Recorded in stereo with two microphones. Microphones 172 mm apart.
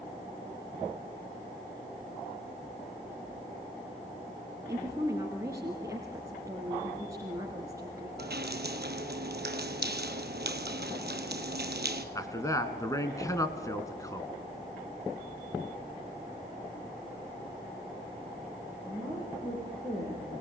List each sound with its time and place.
4.7 s a woman speaking: 20° right (ahead or behind), 2.5 m
8.2 s dripping: 80° right, 1.3 m
12.2 s a man speaking: 20° left (ahead or behind), 1.9 m
18.9 s a woman speaking: 5° left (ahead or behind), 6.5 m